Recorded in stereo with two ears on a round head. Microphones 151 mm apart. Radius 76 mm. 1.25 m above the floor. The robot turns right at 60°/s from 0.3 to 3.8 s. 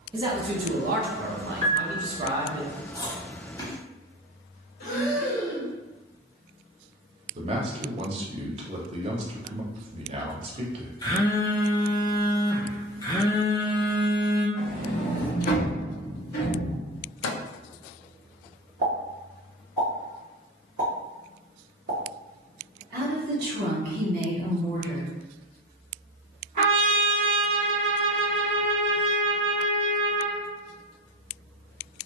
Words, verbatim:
His attitude to a large part of life might be described as... The master wants you to let the youngster come up with me now and speak to him. Out of the trunk he made a mortar.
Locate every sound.
0.1 s a man speaking: 150° right, 0.9 m; by 2.6 s 10° right, 0.9 m
1.6 s a piano: 35° right (ahead or behind), 0.8 m; by 2.1 s 15° right (ahead or behind), 0.8 m
3.0 s chewing: 25° left (ahead or behind), 1.1 m; by 3.8 s 20° left (ahead or behind), 1.1 m
4.8 s breathing: 55° left (ahead or behind), 1.1 m
7.3 s a man speaking: 35° right (ahead or behind), 0.7 m
11.0 s a phone buzzing: 25° left (ahead or behind), 0.7 m
14.6 s a sliding door: 55° left (ahead or behind), 1.5 m
17.2 s a microwave: 85° left, 0.5 m
18.8 s a pop: 50° right (ahead or behind), 0.8 m
22.9 s a woman speaking: 60° right (ahead or behind), 1.4 m
26.6 s a trumpet: 45° right (ahead or behind), 1.2 m